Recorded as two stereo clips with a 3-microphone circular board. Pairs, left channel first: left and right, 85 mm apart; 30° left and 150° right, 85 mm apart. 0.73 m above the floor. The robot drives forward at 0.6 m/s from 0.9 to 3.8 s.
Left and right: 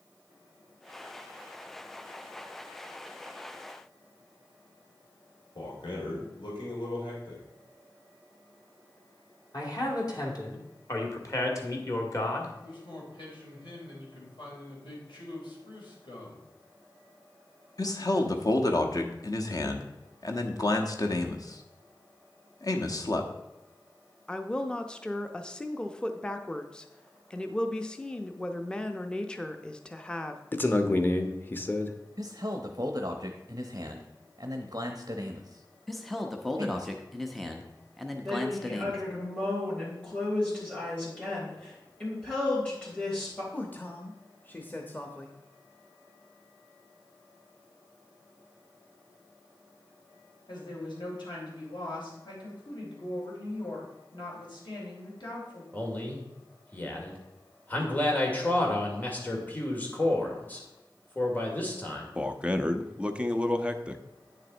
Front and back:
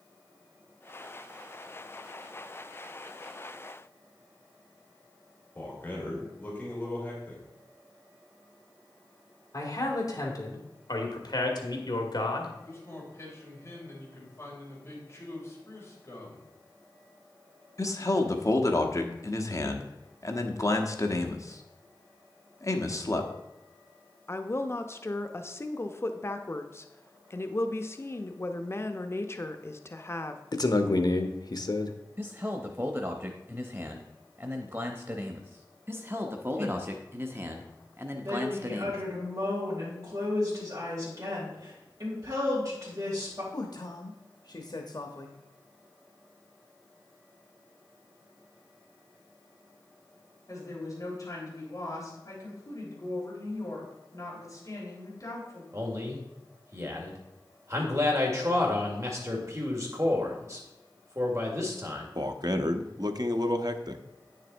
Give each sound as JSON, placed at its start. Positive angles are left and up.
{"t": 5.5, "sound": "a man speaking", "azimuth_deg": 95, "distance_m": 2.5}
{"t": 9.5, "sound": "a man speaking", "azimuth_deg": 65, "distance_m": 2.5}
{"t": 10.9, "sound": "a man speaking", "azimuth_deg": 45, "distance_m": 1.7}
{"t": 12.6, "sound": "a man speaking", "azimuth_deg": 85, "distance_m": 3.5}
{"t": 17.8, "sound": "a man speaking", "azimuth_deg": 65, "distance_m": 1.1}
{"t": 24.3, "sound": "a woman speaking", "azimuth_deg": 20, "distance_m": 0.7}
{"t": 30.5, "sound": "a man speaking", "azimuth_deg": 30, "distance_m": 0.9}
{"t": 32.2, "sound": "a man speaking", "azimuth_deg": -100, "distance_m": 0.7}
{"t": 35.9, "sound": "a man speaking", "azimuth_deg": 180, "distance_m": 0.9}
{"t": 38.2, "sound": "a woman speaking", "azimuth_deg": 165, "distance_m": 3.5}
{"t": 43.5, "sound": "a man speaking", "azimuth_deg": 30, "distance_m": 1.0}
{"t": 50.5, "sound": "a woman speaking", "azimuth_deg": 75, "distance_m": 3.5}
{"t": 55.7, "sound": "a man speaking", "azimuth_deg": 160, "distance_m": 2.0}
{"t": 62.1, "sound": "a man speaking", "azimuth_deg": -165, "distance_m": 0.7}